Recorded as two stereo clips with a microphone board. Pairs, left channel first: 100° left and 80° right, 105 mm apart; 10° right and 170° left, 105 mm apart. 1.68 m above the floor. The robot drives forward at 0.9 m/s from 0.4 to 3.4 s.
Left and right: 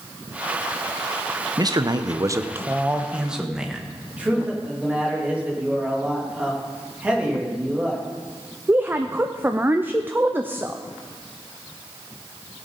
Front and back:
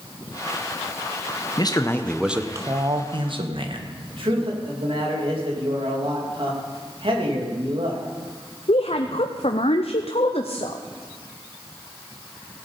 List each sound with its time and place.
1.6 s a man speaking: 35° right, 0.8 m; by 3.9 s 160° right, 1.3 m
4.1 s a man speaking: 155° right, 3 m
8.7 s a woman speaking: 5° right, 0.6 m